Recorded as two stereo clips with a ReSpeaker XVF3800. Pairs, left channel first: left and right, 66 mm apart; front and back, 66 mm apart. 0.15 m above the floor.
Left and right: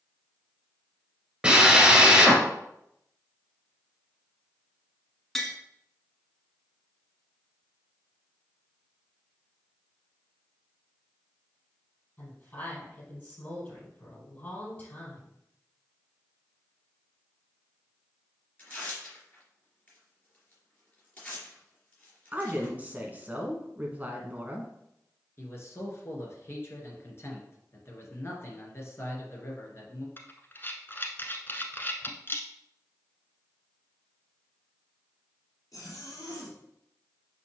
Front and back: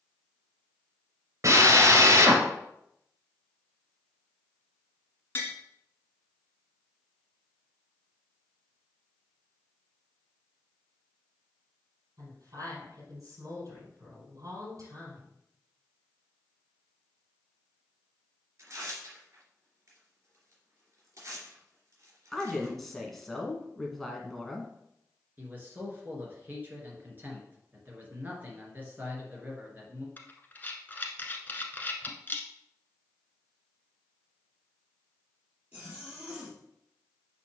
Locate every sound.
1.4 s a drill: 165° right, 1.7 m
5.3 s tapping: 10° left, 1.4 m
12.2 s a woman speaking: 150° left, 4 m
18.6 s tearing paper: 150° left, 2.5 m
22.3 s a woman speaking: 85° right, 1.4 m
25.4 s a man speaking: 125° left, 2.5 m
30.2 s breathing: 50° left, 1.0 m
35.7 s a zipper: 115° left, 4 m